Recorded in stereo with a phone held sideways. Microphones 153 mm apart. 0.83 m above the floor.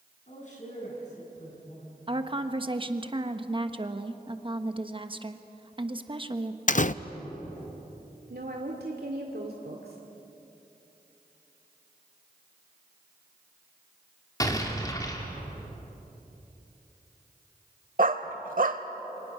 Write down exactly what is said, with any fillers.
"Oh, sure," said Swiftwater. Our conversation turned naturally upon the disaster, and especially. No, I won't take any of those books.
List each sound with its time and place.
0.3 s a man speaking: 50° left (ahead or behind), 7.5 m; by 2.0 s 45° left (ahead or behind), 8.5 m
2.1 s a woman speaking: 30° right (ahead or behind), 1.2 m
6.7 s a door slam: 50° left (ahead or behind), 0.5 m
8.3 s a woman speaking: 75° right (ahead or behind), 2 m
14.4 s an explosion: 20° left (ahead or behind), 2.5 m
18.0 s a dog barking: 60° right (ahead or behind), 1.0 m